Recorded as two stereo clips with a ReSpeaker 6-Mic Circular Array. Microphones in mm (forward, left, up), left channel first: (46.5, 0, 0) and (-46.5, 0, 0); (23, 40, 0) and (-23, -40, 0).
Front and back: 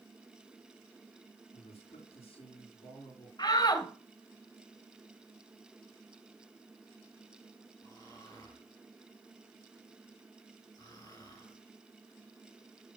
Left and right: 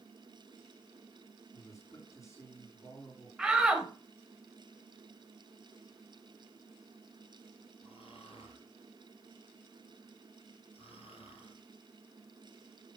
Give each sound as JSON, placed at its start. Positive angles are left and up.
{"t": 1.5, "sound": "a man speaking", "azimuth_deg": 0, "distance_m": 4.5}
{"t": 3.4, "sound": "a shout", "azimuth_deg": -35, "distance_m": 2.5}
{"t": 7.8, "sound": "snoring", "azimuth_deg": 50, "distance_m": 4.0}